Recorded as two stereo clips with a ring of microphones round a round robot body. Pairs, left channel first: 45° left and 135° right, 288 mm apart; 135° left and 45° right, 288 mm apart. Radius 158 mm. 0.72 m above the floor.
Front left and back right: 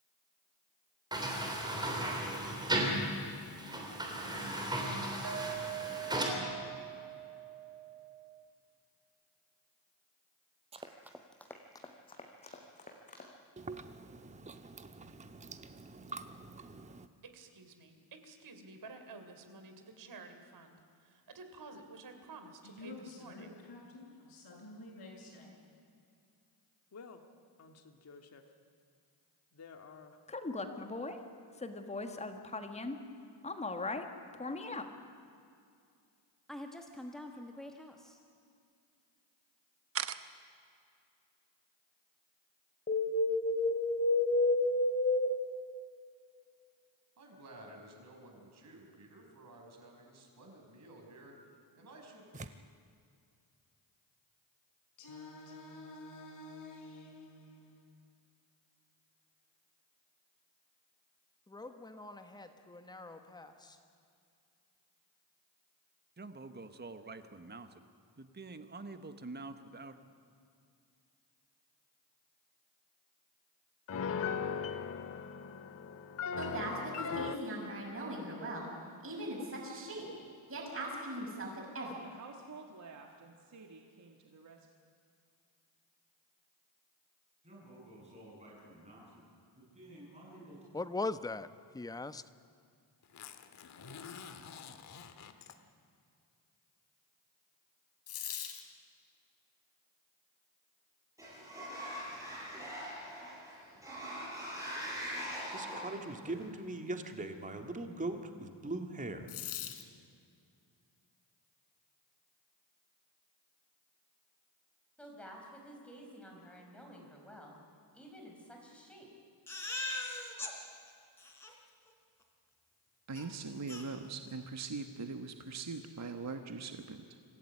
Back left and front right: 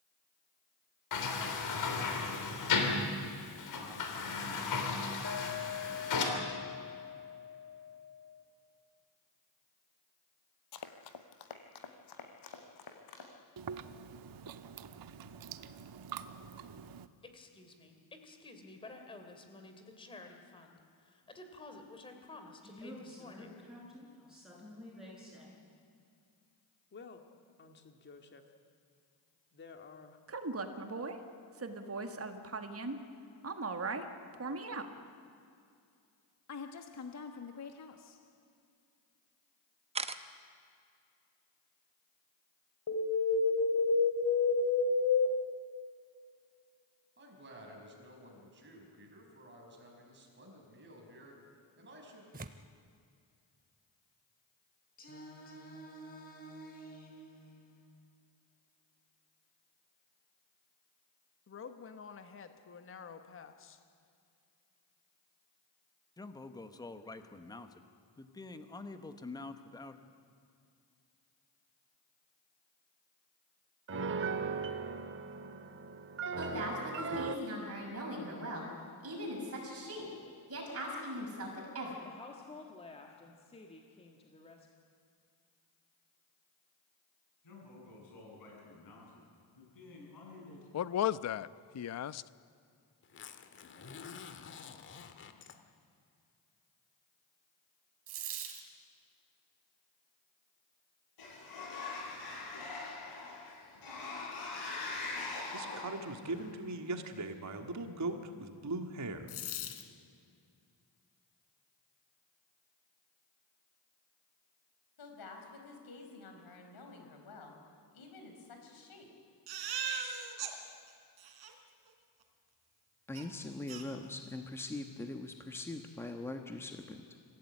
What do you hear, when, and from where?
1.1 s a sliding door: 150° left, 3.5 m
5.2 s a clink: straight behind, 2.5 m
10.7 s running footsteps: 155° left, 1.3 m; by 13.3 s 110° left, 4 m
13.6 s chewing: 65° right, 0.7 m
17.2 s a woman speaking: 150° right, 2.5 m
22.6 s a woman speaking: 45° left, 8.5 m
26.9 s a woman speaking: 80° left, 1.6 m
30.3 s a woman speaking: 20° right, 1.7 m
36.5 s a woman speaking: 135° left, 1.4 m
40.0 s a camera shutter: 110° right, 0.9 m
42.9 s an alarm: 105° left, 3 m
47.2 s a man speaking: 100° right, 5 m
52.3 s tearing paper: 85° right, 0.5 m
55.0 s singing: 75° left, 4 m
61.5 s a woman speaking: 115° left, 1.2 m
66.2 s a man speaking: 155° right, 1.2 m
73.9 s a piano: 5° left, 0.6 m
76.4 s a woman speaking: 85° right, 6 m
82.0 s a woman speaking: 155° right, 1.6 m
87.4 s a man speaking: 155° left, 8 m
90.7 s a man speaking: 120° left, 0.6 m
93.0 s a zipper: 80° left, 1.3 m
98.1 s a dropped coin: straight ahead, 2.5 m
101.2 s a sliding door: 145° left, 7.5 m
105.5 s a man speaking: 70° right, 1.7 m
109.3 s a dropped coin: 90° left, 1.7 m
115.0 s a woman speaking: 130° left, 4.5 m
119.5 s a baby crying: 40° right, 2.5 m
123.1 s a man speaking: 145° right, 1.2 m